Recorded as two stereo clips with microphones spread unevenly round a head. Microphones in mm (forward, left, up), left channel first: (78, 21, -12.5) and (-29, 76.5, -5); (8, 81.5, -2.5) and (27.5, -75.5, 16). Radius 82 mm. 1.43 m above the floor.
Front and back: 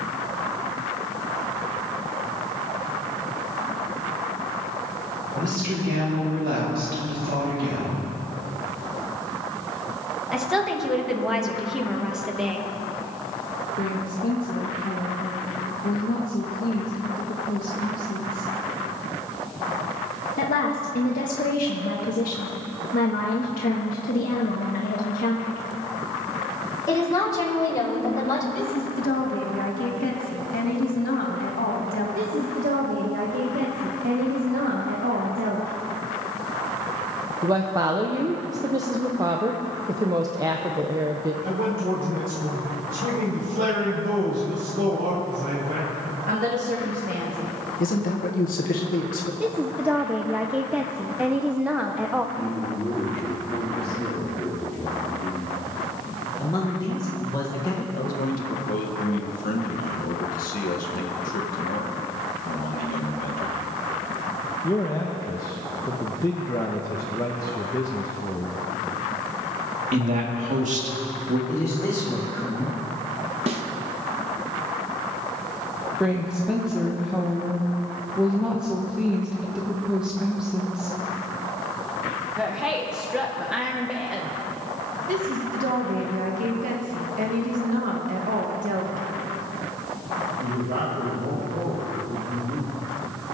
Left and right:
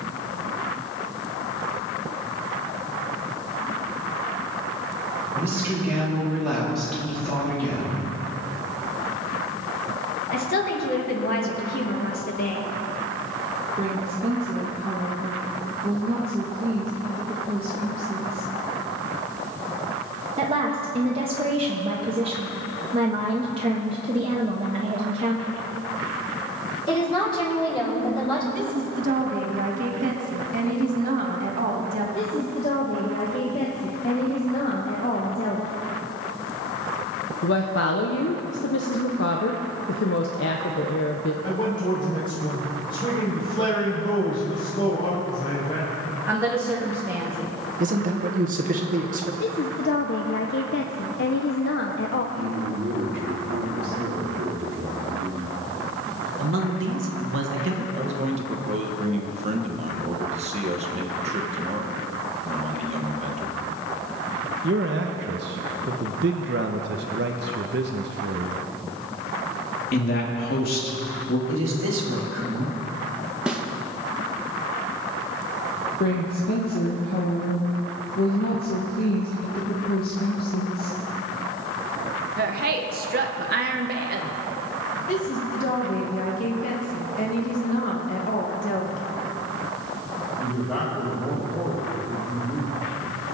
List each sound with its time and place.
5.3 s a woman speaking: 160° right, 4 m; by 8.0 s 175° left, 3.5 m
10.3 s a woman speaking: 70° left, 2 m
13.8 s a woman speaking: 30° right, 1.8 m
20.4 s a woman speaking: 30° right, 1.5 m
26.9 s a woman speaking: 35° left, 4.5 m
28.5 s a woman speaking: 45° right, 2 m
32.1 s a woman speaking: 155° left, 1.3 m
37.4 s a woman speaking: 90° left, 0.9 m
41.4 s a man speaking: 160° left, 5.5 m
46.3 s a woman speaking: 160° right, 2 m
47.8 s a man speaking: 45° right, 1.5 m
49.4 s a woman speaking: 75° left, 0.8 m
52.4 s a man speaking: 110° right, 3 m
56.4 s a man speaking: 95° right, 1.8 m
57.9 s a man speaking: 30° right, 1.6 m
64.6 s a man speaking: 95° right, 0.9 m
69.9 s a man speaking: 135° left, 2 m
71.5 s a man speaking: 100° right, 3 m
73.5 s a snare drum: 165° right, 0.9 m
76.0 s a woman speaking: 70° left, 1.5 m
82.4 s a woman speaking: 120° right, 1.2 m
85.1 s a woman speaking: 145° left, 1.9 m
90.4 s a man speaking: 175° right, 2.5 m